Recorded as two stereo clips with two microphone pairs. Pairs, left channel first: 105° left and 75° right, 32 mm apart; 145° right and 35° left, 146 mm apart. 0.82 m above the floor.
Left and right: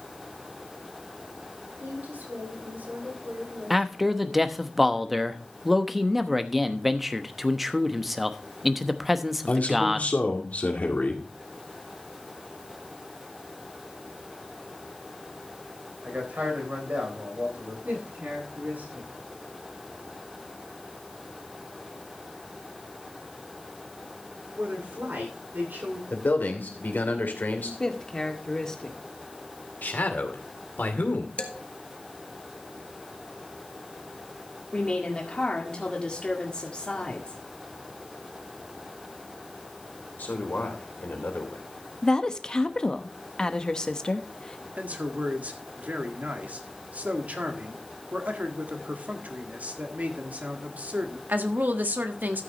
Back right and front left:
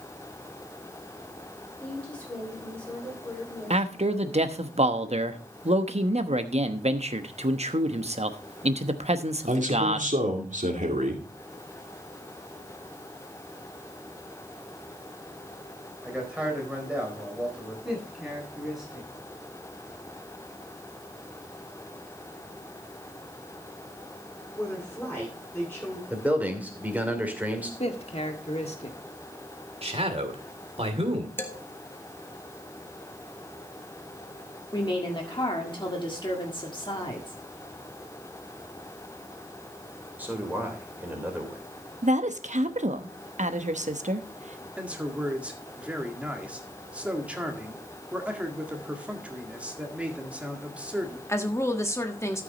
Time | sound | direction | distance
1.8 | a woman speaking | 60° right | 8.5 m
3.7 | a man speaking | 5° left | 0.9 m
9.5 | a man speaking | 65° left | 2 m
16.1 | a man speaking | 45° right | 4.5 m
17.9 | a man speaking | 50° right | 6 m
24.6 | a woman speaking | 70° right | 8.5 m
26.1 | a man speaking | 115° left | 2.5 m
27.8 | a man speaking | 175° left | 1.8 m
29.8 | a man speaking | 85° left | 2 m
31.4 | a man speaking | 145° left | 1.8 m
34.7 | a woman speaking | 160° left | 1.8 m
40.2 | a man speaking | 115° left | 3.5 m
42.0 | a woman speaking | 40° left | 0.9 m
44.8 | a man speaking | 45° right | 1.8 m
51.3 | a woman speaking | 75° right | 1.4 m